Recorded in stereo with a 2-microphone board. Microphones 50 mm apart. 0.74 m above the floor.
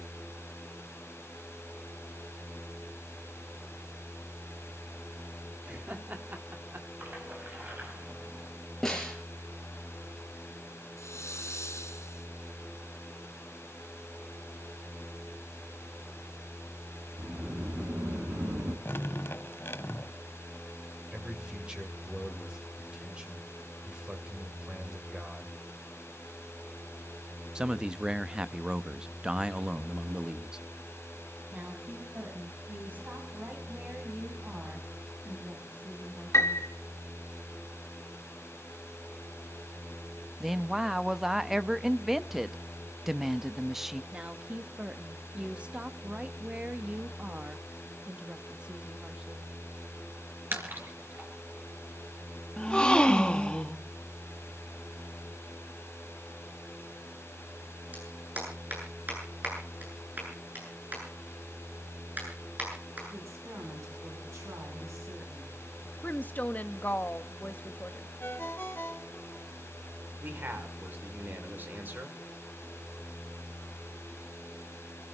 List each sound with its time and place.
5.7 s laughter: 25° right (ahead or behind), 2 m; by 6.9 s 40° right (ahead or behind), 2.5 m
7.0 s a splash: 35° right (ahead or behind), 6 m
8.8 s a snare drum: 10° left (ahead or behind), 5 m
11.0 s a hiss: 65° left (ahead or behind), 2 m
17.2 s a sliding door: 50° right (ahead or behind), 3 m
18.9 s dripping: 50° left (ahead or behind), 0.9 m
21.1 s a man speaking: 20° right (ahead or behind), 2.5 m
27.6 s a man speaking: 15° right (ahead or behind), 0.5 m
31.5 s a woman speaking: 35° right (ahead or behind), 4.5 m
36.3 s a piano: 75° left (ahead or behind), 1.3 m
40.4 s a woman speaking: 5° right (ahead or behind), 0.6 m
44.1 s a woman speaking: 20° right (ahead or behind), 1.0 m
50.5 s a splash: 45° right (ahead or behind), 3.5 m
52.6 s a gasp: 20° left (ahead or behind), 1.2 m
57.9 s a clap: 35° right (ahead or behind), 9 m
63.1 s a woman speaking: 75° right (ahead or behind), 8 m
66.0 s a woman speaking: 35° left (ahead or behind), 0.9 m
68.2 s a ringtone: 45° left (ahead or behind), 3 m
70.2 s a man speaking: 40° right (ahead or behind), 3.5 m